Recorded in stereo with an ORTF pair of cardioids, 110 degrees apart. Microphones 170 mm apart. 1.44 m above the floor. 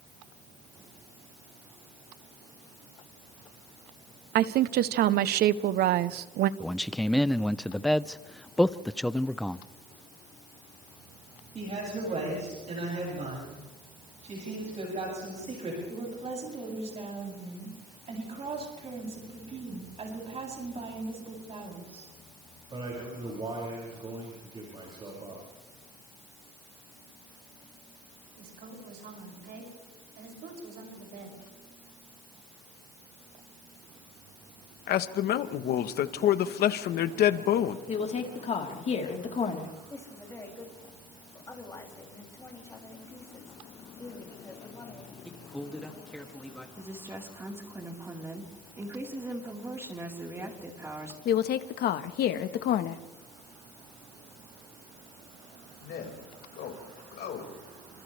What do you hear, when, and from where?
4.3 s a woman speaking: 65° right, 0.9 m
6.6 s a man speaking: 5° left, 0.7 m
11.6 s a man speaking: 40° right, 7 m
15.9 s a woman speaking: 35° right, 8.5 m
22.7 s a man speaking: 30° right, 6 m
28.4 s a woman speaking: 70° right, 8.5 m
34.9 s a man speaking: 65° left, 1.3 m
37.9 s a woman speaking: 40° left, 4 m
39.9 s a woman speaking: 15° left, 7 m
45.2 s a man speaking: 5° left, 2.5 m
46.8 s a woman speaking: 15° right, 4.5 m
51.2 s a woman speaking: 70° left, 1.4 m
55.8 s a man speaking: 65° left, 5.5 m